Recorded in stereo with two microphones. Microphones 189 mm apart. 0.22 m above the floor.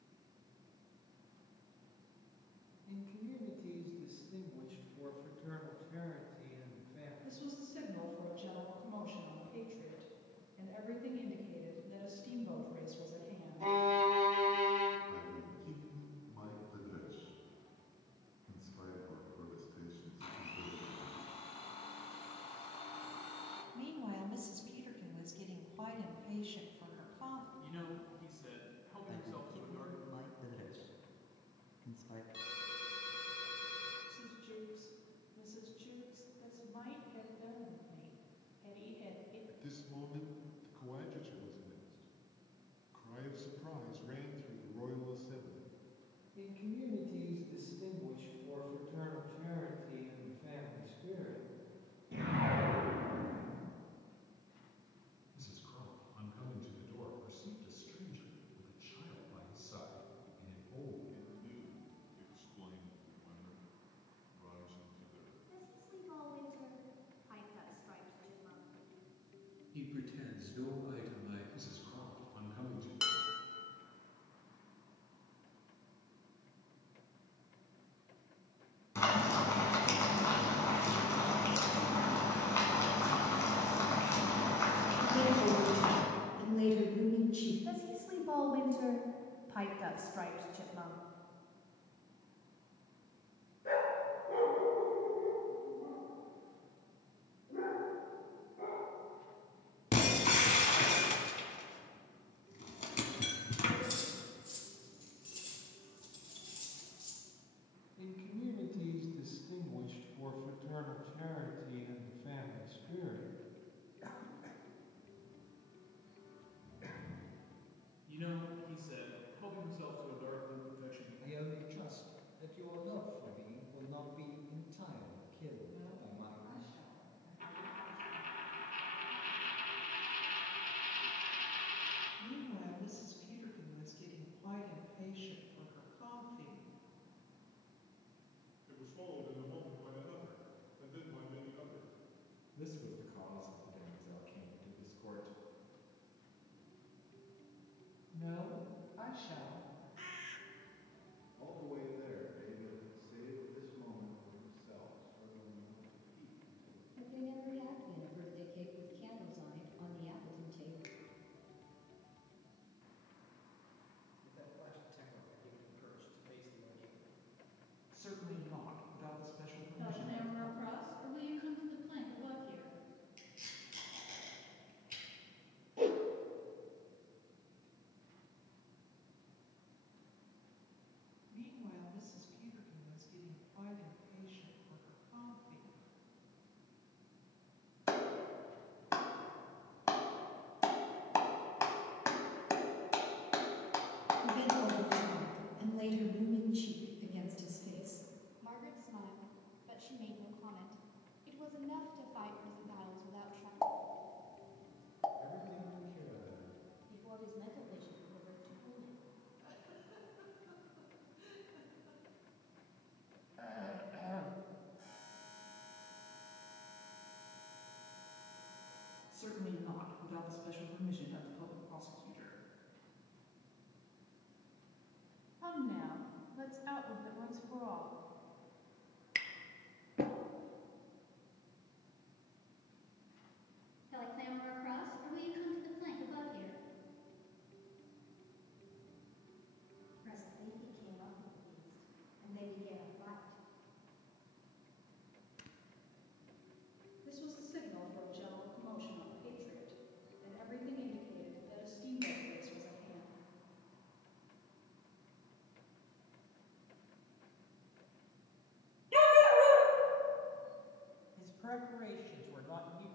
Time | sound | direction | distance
2.9 | a man speaking | 20° right (ahead or behind) | 1.3 m
7.2 | a woman speaking | 50° right (ahead or behind) | 2 m
13.6 | a violin | 35° right (ahead or behind) | 0.7 m
15.1 | a man speaking | 20° left (ahead or behind) | 2.5 m
20.2 | a blender | 35° left (ahead or behind) | 0.9 m
23.7 | a woman speaking | 30° right (ahead or behind) | 1.1 m
27.6 | a man speaking | centre (ahead or behind) | 1.9 m
29.1 | a man speaking | 40° left (ahead or behind) | 1.3 m
32.3 | a ringtone | 80° right | 2.5 m
34.1 | a woman speaking | 35° left (ahead or behind) | 1.3 m
39.5 | a man speaking | centre (ahead or behind) | 1.5 m
46.4 | a man speaking | 35° right (ahead or behind) | 4 m
52.1 | a whoosh | 70° right (ahead or behind) | 1.4 m
55.4 | a man speaking | 15° left (ahead or behind) | 2.5 m
61.1 | a man speaking | 5° right (ahead or behind) | 2.0 m
65.5 | a woman speaking | 10° right (ahead or behind) | 2.5 m
69.7 | a man speaking | 60° right (ahead or behind) | 2.0 m
71.5 | a man speaking | 25° right (ahead or behind) | 2.5 m
73.0 | dishes clattering | 5° right (ahead or behind) | 1.2 m
79.0 | frying | 15° left (ahead or behind) | 1.5 m
85.0 | a woman speaking | 35° left (ahead or behind) | 2 m
87.7 | a woman speaking | 10° right (ahead or behind) | 1.0 m
93.7 | a dog barking | 50° left (ahead or behind) | 1.5 m
99.9 | breaking glass | 45° left (ahead or behind) | 1.1 m
103.8 | keys jangling | 25° left (ahead or behind) | 3.5 m
108.0 | a man speaking | 30° left (ahead or behind) | 1.3 m
114.0 | a cough | 15° left (ahead or behind) | 1.0 m
118.1 | a man speaking | 50° right (ahead or behind) | 2 m
121.2 | a man speaking | 55° right (ahead or behind) | 1.6 m
125.6 | a woman speaking | 35° right (ahead or behind) | 3 m
127.4 | a dropped coin | 45° right (ahead or behind) | 1.0 m
132.2 | a woman speaking | 35° left (ahead or behind) | 2.5 m
138.7 | a man speaking | 25° right (ahead or behind) | 3 m
142.6 | a man speaking | 55° left (ahead or behind) | 1.8 m
148.1 | a woman speaking | 25° left (ahead or behind) | 1.5 m
150.0 | a bird | 35° right (ahead or behind) | 0.6 m
151.4 | a man speaking | 50° left (ahead or behind) | 3.5 m
157.0 | a woman speaking | 40° right (ahead or behind) | 2.0 m
160.8 | a finger snap | 25° left (ahead or behind) | 0.9 m
164.2 | a man speaking | 40° left (ahead or behind) | 3 m
167.9 | a woman speaking | 10° right (ahead or behind) | 1.6 m
169.8 | a woman speaking | 40° right (ahead or behind) | 2.5 m
173.2 | tape being pulled | 50° right (ahead or behind) | 2.5 m
175.8 | a whoosh | 45° right (ahead or behind) | 1.0 m
181.3 | a woman speaking | 40° right (ahead or behind) | 1.5 m
187.9 | a clap | 15° left (ahead or behind) | 0.9 m
194.2 | a woman speaking | 35° right (ahead or behind) | 1.8 m
198.4 | a woman speaking | 40° right (ahead or behind) | 1.2 m
203.6 | a pop | centre (ahead or behind) | 0.6 m
205.2 | a man speaking | 60° left (ahead or behind) | 3.5 m
206.9 | a woman speaking | 25° right (ahead or behind) | 1.5 m
209.4 | a giggle | 20° right (ahead or behind) | 2.5 m
213.4 | a cough | 5° left (ahead or behind) | 1.0 m
214.8 | a buzzer | 5° left (ahead or behind) | 2.5 m
219.1 | a woman speaking | 35° left (ahead or behind) | 2.5 m
225.4 | a woman speaking | 15° right (ahead or behind) | 1.3 m
229.2 | tapping | 60° right (ahead or behind) | 0.7 m
233.9 | a woman speaking | 55° left (ahead or behind) | 1.6 m
240.0 | a woman speaking | 60° left (ahead or behind) | 3.5 m
245.4 | snoring | 50° right (ahead or behind) | 0.8 m
247.1 | a woman speaking | 55° left (ahead or behind) | 3.5 m
252.0 | a finger snap | 25° right (ahead or behind) | 2.0 m
258.9 | a dog barking | 35° right (ahead or behind) | 1.7 m
261.2 | a man speaking | 15° left (ahead or behind) | 1.2 m